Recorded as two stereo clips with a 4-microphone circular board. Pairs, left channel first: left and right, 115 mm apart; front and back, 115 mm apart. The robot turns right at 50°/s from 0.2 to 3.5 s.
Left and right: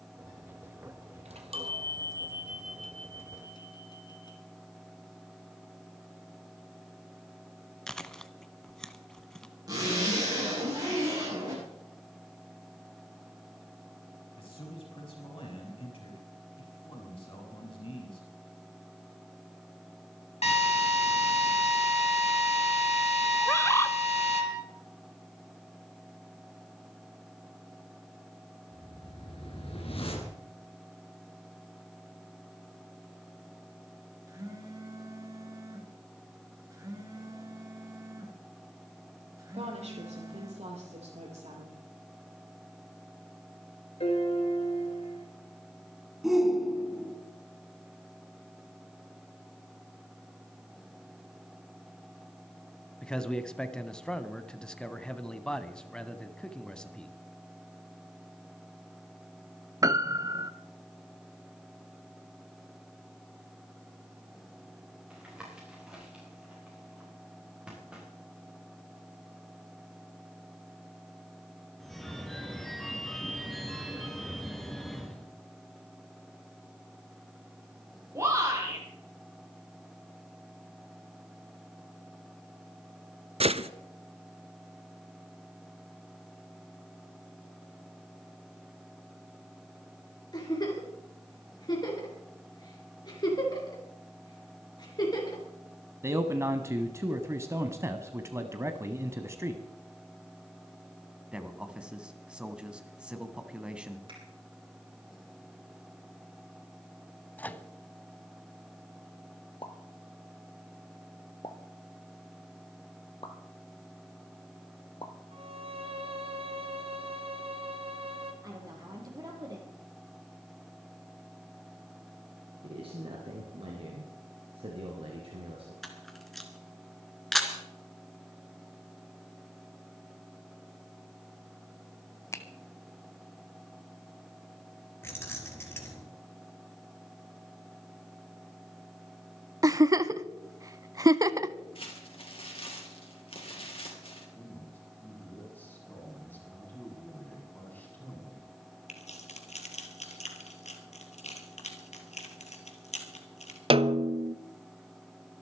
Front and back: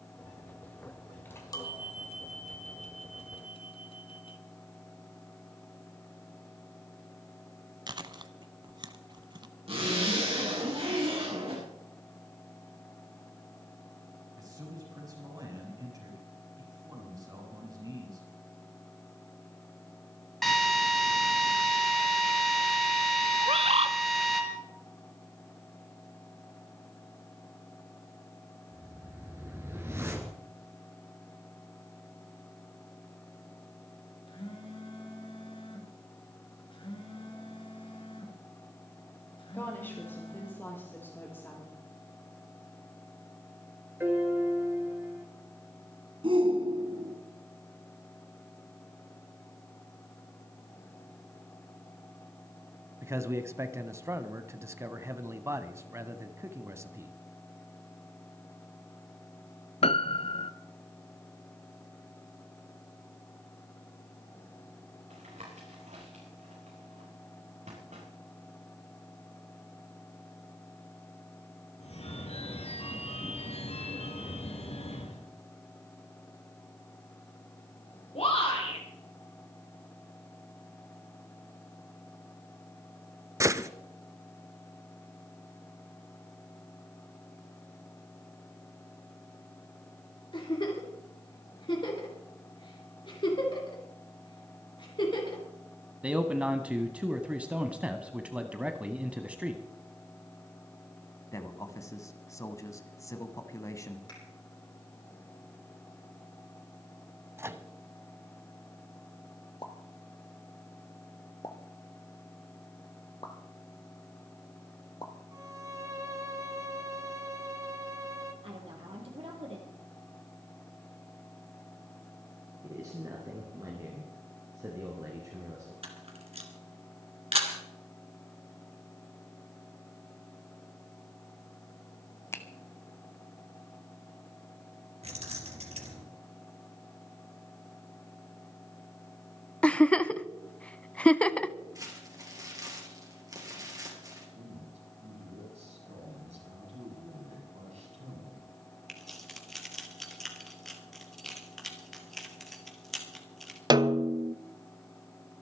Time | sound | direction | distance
1.2 | a chime | 75° right | 2 m
7.9 | chewing | 170° left | 0.9 m
9.7 | a zipper | 145° right | 9.5 m
14.4 | a man speaking | 125° left | 5 m
20.4 | a drill | 85° left | 4 m
23.4 | a bird | 155° left | 0.7 m
28.7 | a whoosh | 115° left | 3 m
34.3 | a phone buzzing | 35° right | 3 m
39.5 | a woman speaking | 70° right | 6.5 m
44.0 | a piano | 110° left | 3 m
46.2 | a shout | straight behind | 1.7 m
53.0 | a man speaking | 160° left | 1.0 m
59.8 | a piano | 30° right | 0.7 m
65.1 | tapping | 175° right | 7 m
71.8 | a phone ringing | straight ahead | 2 m
78.2 | a shout | 25° right | 7 m
83.4 | a gunshot | 120° right | 0.6 m
90.3 | a giggle | 40° left | 4 m
96.0 | a man speaking | 115° right | 1.1 m
101.3 | a man speaking | 20° right | 1.5 m
104.1 | a finger snap | 50° right | 7 m
107.4 | a microwave | 145° left | 0.8 m
109.6 | a pop | 50° left | 1.6 m
115.3 | a violin | 120° right | 1.7 m
118.4 | a woman speaking | 145° right | 5 m
122.6 | a man speaking | 120° right | 3 m
125.8 | a camera shutter | 175° left | 3 m
132.3 | a finger snap | 50° left | 1.1 m
135.0 | keys jangling | 155° left | 3 m
139.6 | a giggle | 70° right | 0.5 m
141.8 | crumpling | 120° left | 4 m
144.3 | a man speaking | 165° left | 8 m
148.9 | keys jangling | 85° left | 2.5 m
153.7 | a snare drum | 130° right | 0.6 m